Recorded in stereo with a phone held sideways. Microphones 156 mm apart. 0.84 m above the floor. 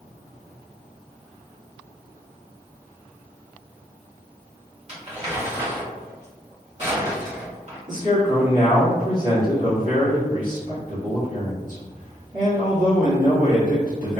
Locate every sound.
4.9 s crumpling: 45° right (ahead or behind), 1.2 m
7.9 s a man speaking: 55° right (ahead or behind), 1.7 m